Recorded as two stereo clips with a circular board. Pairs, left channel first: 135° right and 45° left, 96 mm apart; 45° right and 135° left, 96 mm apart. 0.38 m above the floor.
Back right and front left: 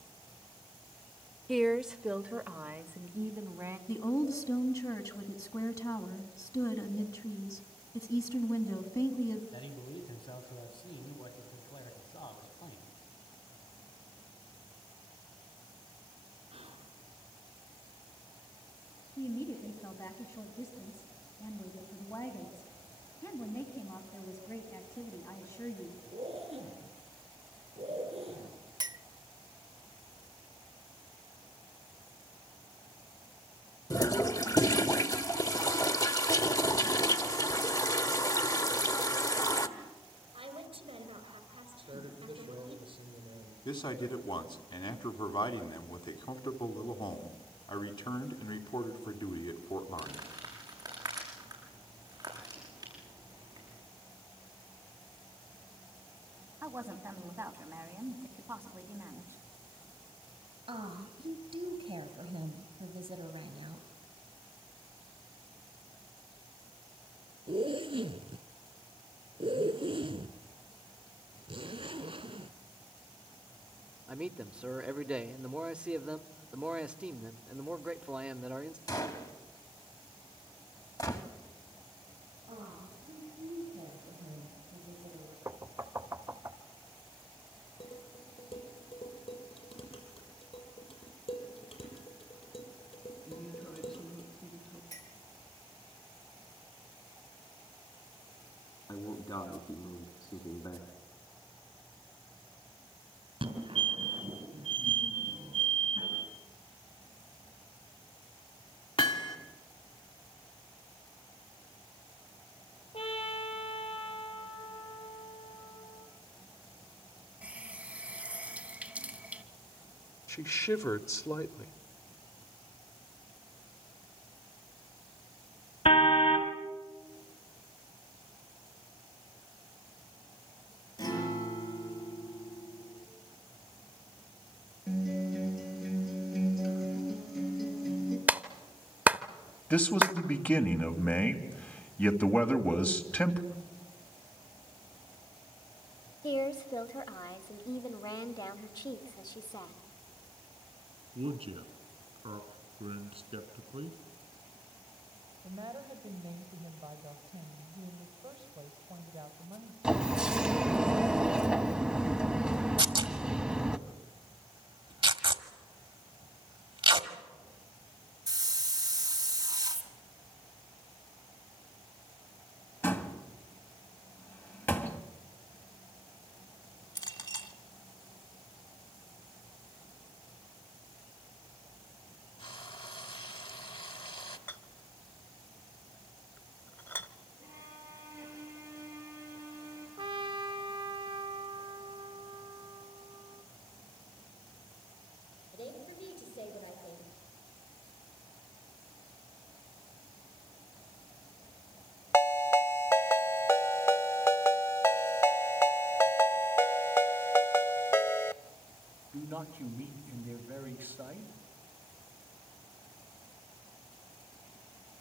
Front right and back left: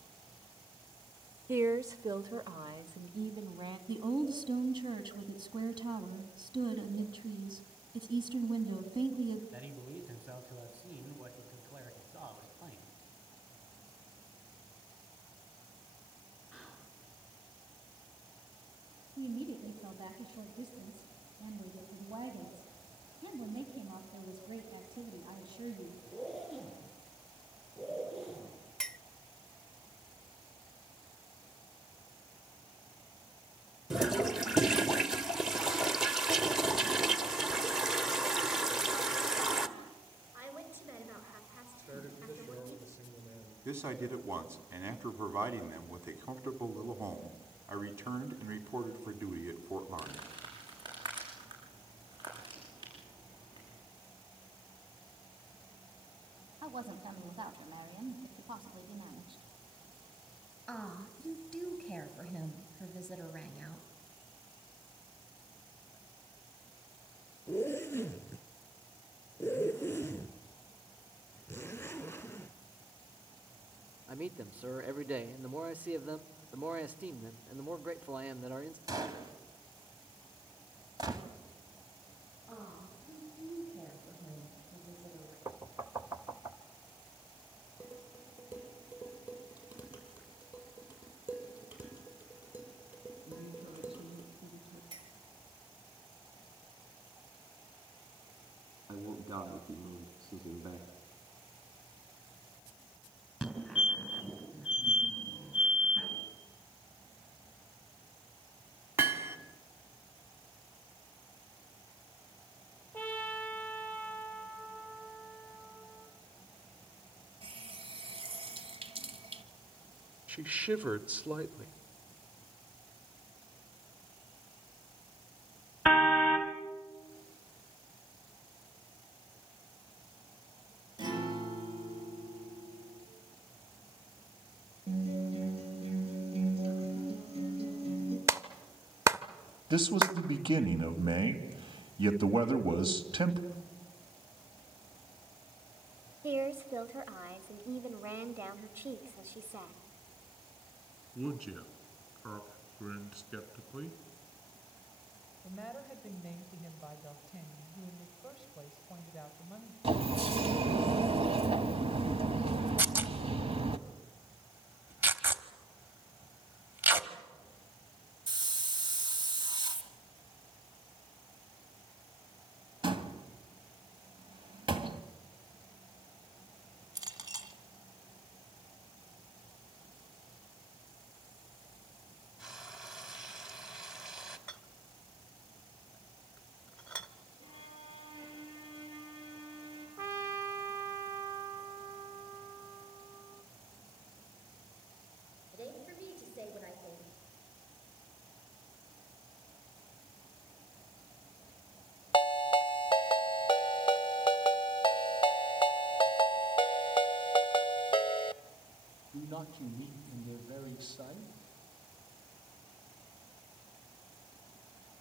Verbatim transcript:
Tears filled her eyes and even ran. The old stone church with its square tower stood amid trees, its eastern window faintly of... That he believed himself to have seen what he declared he saw was plain. He immediately fell back a short distance and waited for the wagons. And when they came off, there was great activity, I assure you. This I did at once, and after providing them with a comfortable little home, I returned and reported for duty at Fort Larned. I wasn't coming without her, Marion. It could possibly be managed. Ah, you do care for him, her visitor rang out. I meet them, sir, every day, and the more I see of them, the more I esteem them, and the more grateful I am that our institute... I won't die if you move sitting back. She shivered slightly. This was the beginning of May, yet the weather was temperate. Tears filled her eyes and even ran down her cheeks as she said, "Would you?" Earl grinned skeptically. The matter had been named to him by D'Artagnan, who in the first place pointed out the money. Not unique in their very sight.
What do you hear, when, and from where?
1.5 s a woman speaking: 145° left, 0.9 m; by 3.8 s 105° left, 2.0 m
3.9 s a woman speaking: 170° left, 3 m
9.5 s a man speaking: 155° right, 2.5 m
16.5 s whispering: 50° left, 6 m
19.2 s a woman speaking: 170° left, 3 m
26.1 s a zipper: 55° left, 9.5 m
28.8 s a clink: 35° left, 0.6 m
33.9 s a toilet flushing: 145° right, 1.4 m
40.3 s a woman speaking: 65° left, 5 m
41.8 s a man speaking: 75° left, 7 m
43.6 s a man speaking: 165° right, 2.5 m
50.0 s crumpling: 95° left, 8.5 m
56.6 s a woman speaking: 110° left, 3 m
60.7 s a woman speaking: 40° left, 3 m
67.5 s a zipper: 25° left, 1.2 m
74.1 s a man speaking: 100° left, 0.8 m
78.9 s a gunshot: straight behind, 3 m
81.0 s a gunshot: straight behind, 2.5 m
82.5 s a woman speaking: 60° left, 7 m
85.5 s knocking: 85° left, 1.2 m
87.8 s dishes clattering: 150° right, 7.5 m
93.3 s a woman speaking: 140° left, 4 m
94.9 s a clink: 170° left, 5 m
98.9 s a man speaking: straight behind, 2.5 m
103.4 s a fire alarm: 50° left, 4.5 m
109.0 s hammering: 160° right, 2.5 m
112.9 s a trumpet: 120° right, 3 m
117.4 s a running tap: 120° left, 1.7 m
120.3 s a woman speaking: 160° right, 1.0 m
125.8 s a car horn: 130° right, 2 m
131.0 s a guitar: straight behind, 7.5 m
134.9 s a guitar: 135° left, 8 m
138.3 s a clap: 105° left, 1.0 m
139.7 s a man speaking: 155° left, 2.5 m
146.2 s a woman speaking: 165° right, 1.6 m
151.2 s a man speaking: 45° left, 3.5 m
155.4 s a woman speaking: 50° left, 1.6 m
159.8 s a sliding door: 125° left, 0.9 m
162.8 s tearing paper: 70° left, 1.3 m
168.3 s a hiss: 95° left, 2.5 m
172.8 s a door slam: 160° left, 1.9 m
176.9 s a clink: straight behind, 2 m
182.4 s frying: 140° right, 2 m
184.5 s a rattle: 110° right, 1.3 m
187.4 s a violin: 105° left, 9.5 m
190.0 s a trumpet: 70° left, 2.5 m
195.5 s a woman speaking: 150° right, 6.5 m
202.1 s a ringtone: 75° right, 0.6 m
209.1 s a man speaking: 110° left, 2.5 m